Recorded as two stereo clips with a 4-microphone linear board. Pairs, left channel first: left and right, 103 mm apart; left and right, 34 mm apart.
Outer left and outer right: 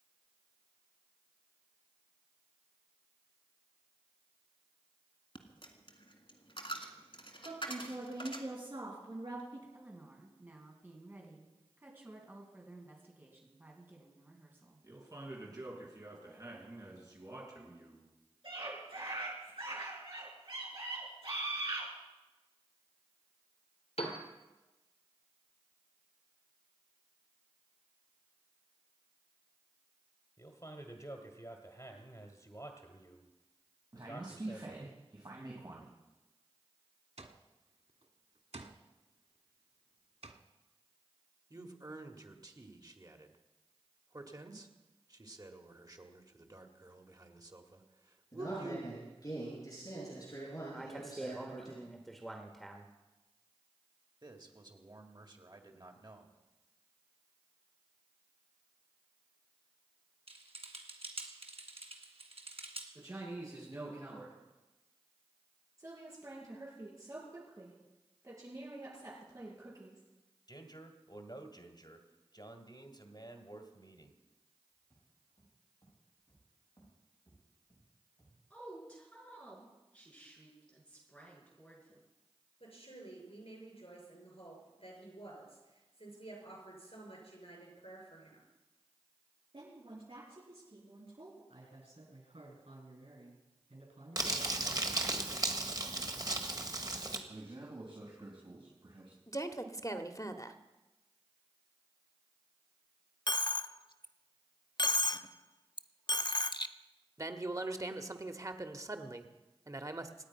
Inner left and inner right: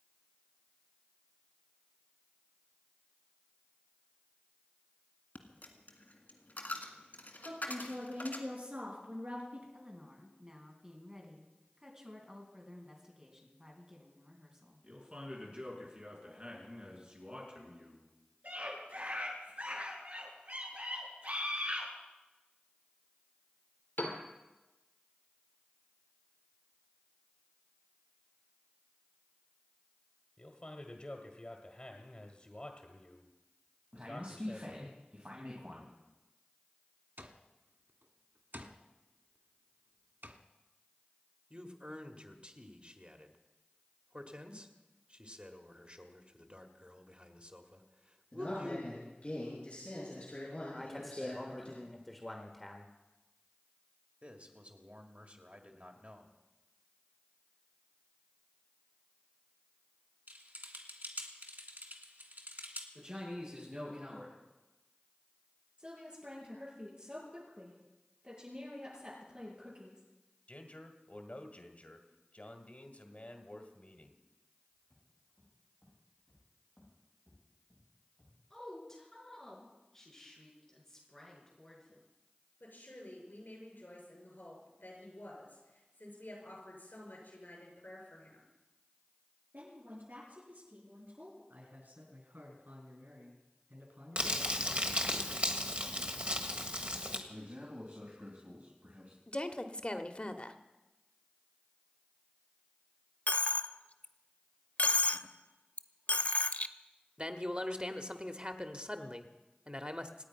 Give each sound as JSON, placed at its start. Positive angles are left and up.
{"t": 5.3, "sound": "a dropped coin", "side_deg": 55, "distance_m": 1.8}
{"t": 7.5, "sound": "a woman speaking", "side_deg": -50, "distance_m": 5.0}
{"t": 9.7, "sound": "a woman speaking", "side_deg": -20, "distance_m": 4.0}
{"t": 14.8, "sound": "a man speaking", "side_deg": -35, "distance_m": 5.0}
{"t": 18.4, "sound": "a scream", "side_deg": -55, "distance_m": 6.0}
{"t": 24.0, "sound": "a piano", "side_deg": 75, "distance_m": 2.5}
{"t": 30.4, "sound": "a man speaking", "side_deg": 35, "distance_m": 1.4}
{"t": 33.9, "sound": "a man speaking", "side_deg": -45, "distance_m": 2.5}
{"t": 37.2, "sound": "an alarm clock", "side_deg": -80, "distance_m": 1.4}
{"t": 41.5, "sound": "a man speaking", "side_deg": -35, "distance_m": 1.6}
{"t": 48.3, "sound": "a man speaking", "side_deg": 35, "distance_m": 8.0}
{"t": 50.7, "sound": "a man speaking", "side_deg": 0, "distance_m": 1.5}
{"t": 54.2, "sound": "a man speaking", "side_deg": -45, "distance_m": 2.0}
{"t": 60.3, "sound": "typing on a keyboard", "side_deg": -70, "distance_m": 2.0}
{"t": 63.0, "sound": "a man speaking", "side_deg": -30, "distance_m": 8.0}
{"t": 65.8, "sound": "a woman speaking", "side_deg": -30, "distance_m": 7.0}
{"t": 70.5, "sound": "a man speaking", "side_deg": 45, "distance_m": 1.7}
{"t": 74.7, "sound": "footsteps", "side_deg": 45, "distance_m": 9.5}
{"t": 78.5, "sound": "a woman speaking", "side_deg": 10, "distance_m": 6.5}
{"t": 82.6, "sound": "a woman speaking", "side_deg": 65, "distance_m": 7.0}
{"t": 89.5, "sound": "a woman speaking", "side_deg": -65, "distance_m": 7.5}
{"t": 91.5, "sound": "a man speaking", "side_deg": -75, "distance_m": 6.5}
{"t": 94.2, "sound": "crumpling", "side_deg": -40, "distance_m": 1.5}
{"t": 97.3, "sound": "a man speaking", "side_deg": -50, "distance_m": 3.0}
{"t": 99.3, "sound": "a woman speaking", "side_deg": 35, "distance_m": 1.1}
{"t": 103.3, "sound": "a dropped coin", "side_deg": 50, "distance_m": 0.5}
{"t": 107.2, "sound": "a man speaking", "side_deg": -30, "distance_m": 1.1}